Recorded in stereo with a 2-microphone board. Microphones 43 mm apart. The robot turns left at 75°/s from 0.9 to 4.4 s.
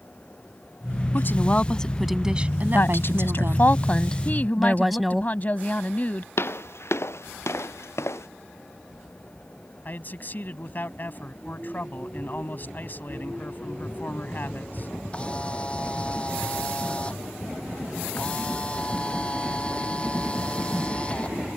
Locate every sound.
1.1 s a woman speaking: 70° left; by 3.7 s 125° right
2.7 s a woman speaking: 125° left; by 5.2 s straight ahead
4.2 s a woman speaking: 45° left (ahead or behind); by 6.3 s 40° left (ahead or behind)
6.4 s footsteps: 60° left (ahead or behind); by 8.3 s 80° left
9.8 s a man speaking: 45° left (ahead or behind)
15.1 s a camera shutter: 25° left (ahead or behind)